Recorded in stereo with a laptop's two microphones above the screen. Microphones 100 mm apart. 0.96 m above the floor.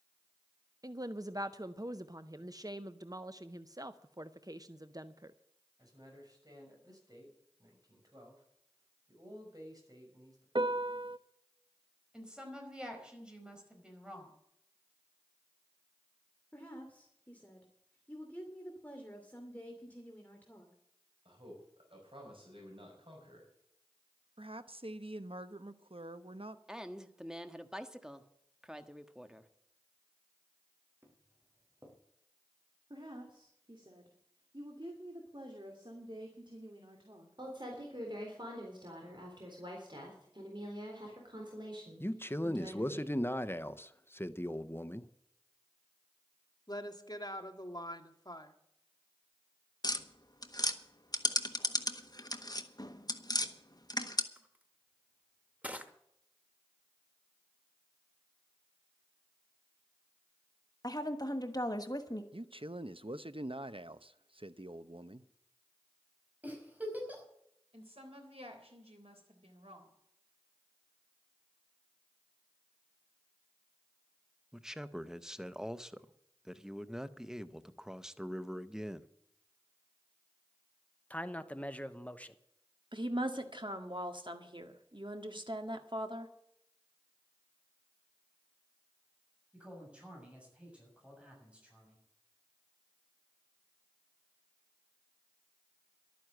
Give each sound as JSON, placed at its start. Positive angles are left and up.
{"t": 0.8, "sound": "a woman speaking", "side_deg": -40, "distance_m": 0.5}
{"t": 5.8, "sound": "a man speaking", "side_deg": -40, "distance_m": 6.5}
{"t": 10.6, "sound": "a piano", "side_deg": -55, "distance_m": 0.8}
{"t": 12.1, "sound": "a woman speaking", "side_deg": -10, "distance_m": 5.0}
{"t": 16.5, "sound": "a woman speaking", "side_deg": 15, "distance_m": 2.5}
{"t": 21.2, "sound": "a man speaking", "side_deg": -65, "distance_m": 5.5}
{"t": 24.4, "sound": "a woman speaking", "side_deg": -70, "distance_m": 0.9}
{"t": 26.7, "sound": "a woman speaking", "side_deg": -5, "distance_m": 1.4}
{"t": 31.0, "sound": "footsteps", "side_deg": -25, "distance_m": 6.0}
{"t": 32.9, "sound": "a woman speaking", "side_deg": -50, "distance_m": 2.5}
{"t": 37.4, "sound": "a woman speaking", "side_deg": -50, "distance_m": 3.5}
{"t": 42.0, "sound": "a man speaking", "side_deg": 25, "distance_m": 0.6}
{"t": 46.7, "sound": "a woman speaking", "side_deg": 45, "distance_m": 1.9}
{"t": 49.8, "sound": "tapping", "side_deg": 40, "distance_m": 0.9}
{"t": 54.4, "sound": "crushing", "side_deg": -15, "distance_m": 0.9}
{"t": 60.8, "sound": "a woman speaking", "side_deg": 40, "distance_m": 1.3}
{"t": 62.3, "sound": "a man speaking", "side_deg": -65, "distance_m": 0.7}
{"t": 66.4, "sound": "a giggle", "side_deg": -15, "distance_m": 5.0}
{"t": 67.7, "sound": "a woman speaking", "side_deg": -85, "distance_m": 3.5}
{"t": 74.5, "sound": "a man speaking", "side_deg": -5, "distance_m": 0.5}
{"t": 81.1, "sound": "a man speaking", "side_deg": 15, "distance_m": 1.0}
{"t": 82.9, "sound": "a woman speaking", "side_deg": -55, "distance_m": 1.7}
{"t": 89.5, "sound": "a man speaking", "side_deg": -10, "distance_m": 7.0}